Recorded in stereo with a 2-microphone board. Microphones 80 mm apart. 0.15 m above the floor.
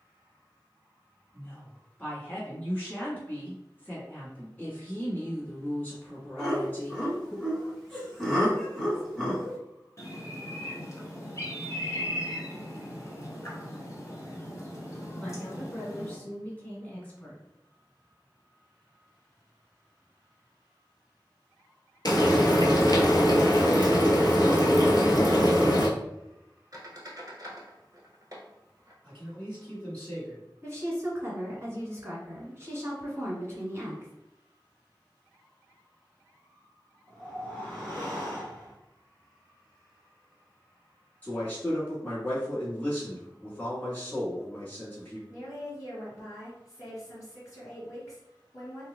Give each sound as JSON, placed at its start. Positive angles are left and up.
{"t": 1.3, "sound": "a woman speaking", "side_deg": 25, "distance_m": 1.3}
{"t": 4.6, "sound": "a woman speaking", "side_deg": 20, "distance_m": 1.3}
{"t": 6.4, "sound": "laughter", "side_deg": 5, "distance_m": 1.4}
{"t": 10.0, "sound": "a bird", "side_deg": 40, "distance_m": 0.9}
{"t": 15.2, "sound": "a woman speaking", "side_deg": 20, "distance_m": 1.2}
{"t": 22.1, "sound": "frying", "side_deg": 55, "distance_m": 0.7}
{"t": 26.7, "sound": "a squeak", "side_deg": -50, "distance_m": 0.8}
{"t": 29.0, "sound": "a man speaking", "side_deg": 20, "distance_m": 1.4}
{"t": 30.6, "sound": "a woman speaking", "side_deg": -30, "distance_m": 1.4}
{"t": 37.1, "sound": "a whoosh", "side_deg": 15, "distance_m": 1.5}
{"t": 41.2, "sound": "a man speaking", "side_deg": 20, "distance_m": 1.3}
{"t": 45.3, "sound": "a woman speaking", "side_deg": 40, "distance_m": 2.0}